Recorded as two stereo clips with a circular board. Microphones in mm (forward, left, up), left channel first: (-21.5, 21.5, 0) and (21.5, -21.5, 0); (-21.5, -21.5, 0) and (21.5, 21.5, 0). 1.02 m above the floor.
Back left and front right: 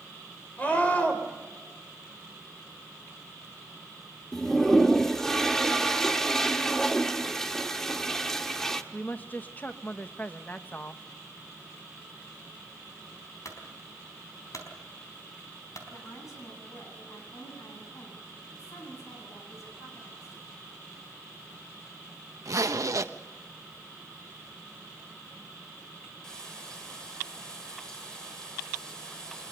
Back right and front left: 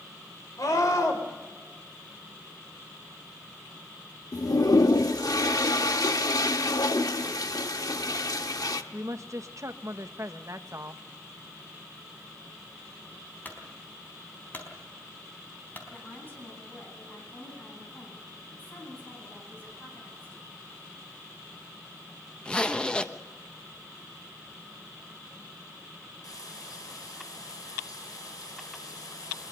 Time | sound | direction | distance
0.6 | a scream | 160° right | 5 m
4.3 | a toilet flushing | 145° right | 1.2 m
8.9 | a woman speaking | 75° left | 1.1 m
13.4 | a clunk | 165° left | 4 m
15.9 | a woman speaking | 165° left | 9.5 m
22.4 | a zipper | 60° right | 1.1 m
26.2 | frying | 150° right | 5 m